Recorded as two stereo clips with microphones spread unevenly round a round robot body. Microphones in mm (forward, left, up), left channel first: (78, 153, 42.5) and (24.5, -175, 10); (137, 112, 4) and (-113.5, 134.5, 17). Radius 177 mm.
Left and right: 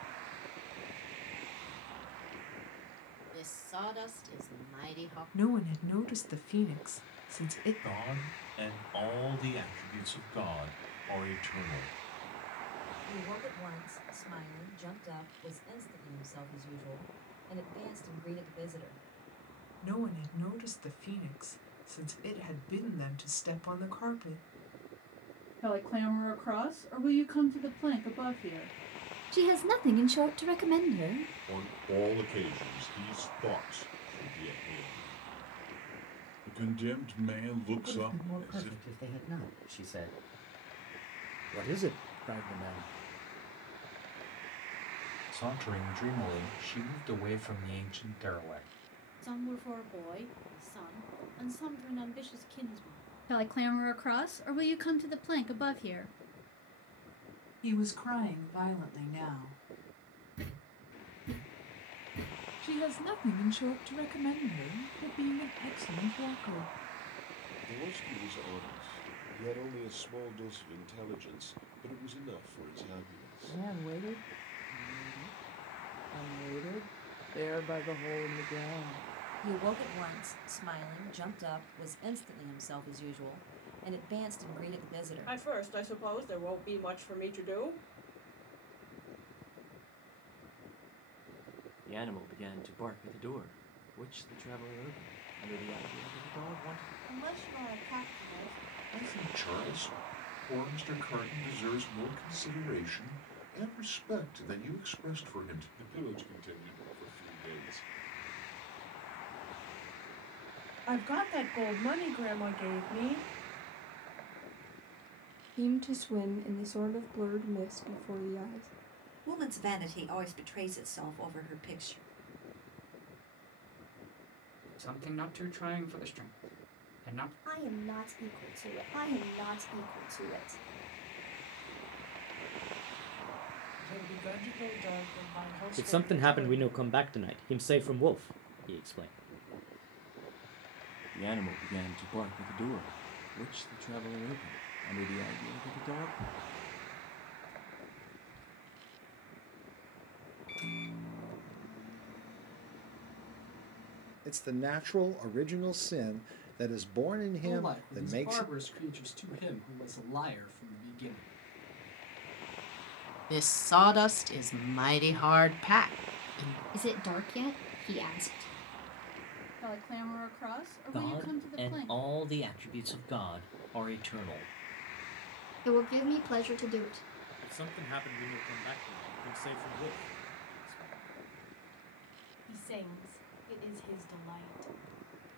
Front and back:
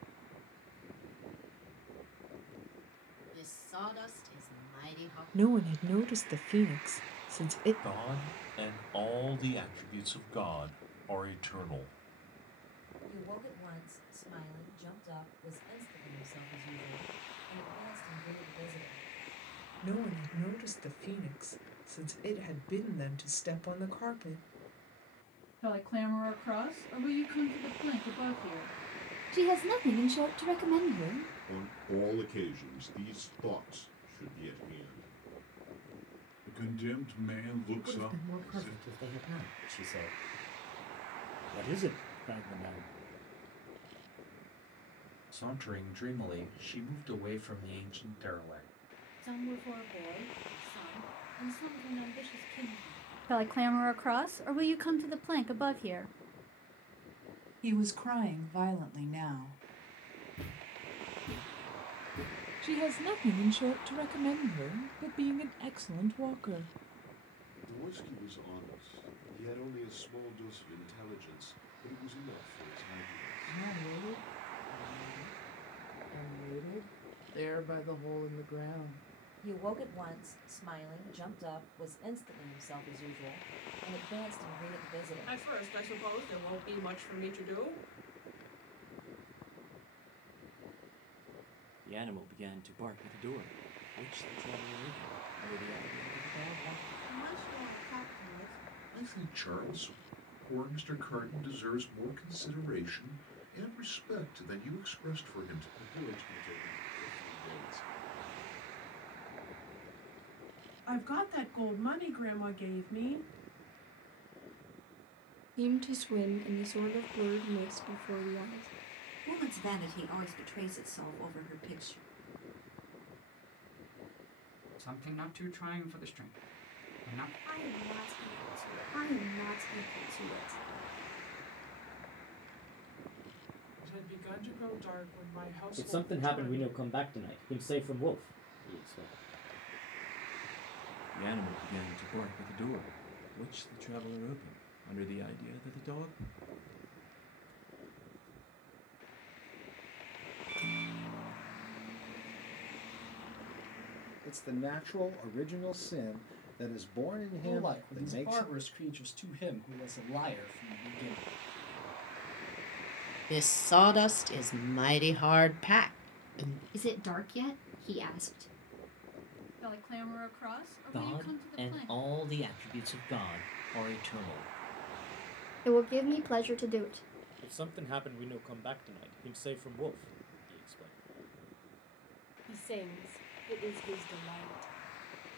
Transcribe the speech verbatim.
This sawdust is mighty hot. No one had noticed the phoenix since it... God and all the attributes of God are eternal. He woke at once, smiling, jumped up, was instantly himself as usual, and advanced and greeted the visitor. No one had noticed the phoenix since it had bidden them to step on the carpet. Shall I clamber across, or will you come to the plank above here? She has nothing, in short, to recommend her. On all occasions, these thoughts should be at hand. The condemned man looks up. It would have been more perfect if they had not, she said. What is it? Cried the man. Sauntering dreamily, she moved away from the ancient derelict. Some were for a boy, some, and some for an ambitious kinsman. Shall I clamber across, or will you come to the plank above here? He was crying violently now. She has nothing, in short, to recommend her but being an excellent walker. Dworsky was honest. He had only a small dose of intelligence, but it was enough for its happiness. The man waited, and waited, and waited, there by the hole in the ground. He awoke at once, smiling, jumped up, was instantly himself as usual, and advanced and greeted the visitor. At first, I suppose there won't be much for me to do. The animal began to bark at the door, which the traveler opened, under the idea that the dog wanted it. Unless you are a capitalist. I think Charles, poor Mister Carton deserves more consideration and respect than you expressed for him. The village continued for a few days. I've got that gold money Grandma gave me. Seemed to swim in the sort of blurred mist before the eyes. Woman's vanity always betrays itself over her picture. Something not too trying for the strength. And not I am not equal to it. I am not equal to it. It had begun to grow dark when my house. If something happened, we know come back tonight. Him safe from wolf, he explained. The animal began to bark at the door, which the traveler opened, under the idea that the dog... It's the natural, original sin that is born in him like that these makes... barbarous creatures to him who was a liar from the beginning. This sawdust is mighty hard packed. Is it dark yet? He asked. Shall I clamber across, or will you come to the plank? God and all the attributes of God are eternal. It will give me pleasure to do it. If something happened, we know come back to me. Him safe from wolf, he explained. He sings. It is his delight.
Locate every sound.
3.3 s a woman speaking: 40° right, 1.5 m; by 5.2 s 10° right, 2 m
5.3 s a woman speaking: 110° left, 0.6 m
7.8 s a man speaking: 65° left, 1.4 m
13.1 s a woman speaking: 20° right, 4 m
19.8 s a woman speaking: 40° left, 1.4 m
25.6 s a woman speaking: 5° right, 1.7 m
29.3 s a woman speaking: 130° right, 0.5 m
31.5 s a man speaking: 50° right, 3 m
36.5 s a man speaking: 35° right, 1.4 m
37.8 s a man speaking: 165° left, 1.1 m
41.5 s a man speaking: 155° right, 0.6 m
45.3 s a man speaking: 10° right, 2.5 m
49.2 s a woman speaking: 10° right, 2.0 m
53.3 s a woman speaking: 95° left, 0.6 m
57.6 s a woman speaking: 125° left, 1.5 m
60.4 s a thud: 45° right, 3.5 m
62.6 s a woman speaking: 115° left, 0.5 m
67.7 s a man speaking: 35° right, 1.2 m
73.5 s a woman speaking: 5° right, 0.7 m
79.4 s a woman speaking: 95° right, 0.8 m
85.3 s a woman speaking: straight ahead, 2.0 m
91.8 s a man speaking: 175° left, 0.7 m
97.1 s a woman speaking: 30° right, 3.5 m
98.9 s a man speaking: 35° right, 3.5 m
105.8 s a man speaking: 35° right, 2.0 m
110.9 s a woman speaking: 30° right, 4 m
115.6 s a woman speaking: 175° right, 0.8 m
119.3 s a woman speaking: 50° right, 2.5 m
124.8 s a man speaking: 40° right, 4 m
127.5 s a woman speaking: 40° right, 3.5 m
128.9 s a woman speaking: 30° right, 3.5 m
133.8 s a woman speaking: 40° right, 2.5 m
135.8 s a man speaking: 75° right, 0.5 m
141.1 s a man speaking: 5° left, 0.7 m
146.2 s tearing paper: 50° right, 3 m
150.5 s a microwave: 95° left, 0.7 m
154.2 s a man speaking: 55° right, 0.6 m
157.4 s a man speaking: 45° left, 1.6 m
163.3 s a woman speaking: 50° left, 0.7 m
166.7 s a woman speaking: 5° left, 1.1 m
169.6 s a woman speaking: straight ahead, 1.6 m
170.9 s a man speaking: 15° left, 1.1 m
175.7 s a woman speaking: 70° left, 0.7 m
177.4 s a man speaking: 110° left, 0.7 m
182.5 s a woman speaking: 60° left, 1.3 m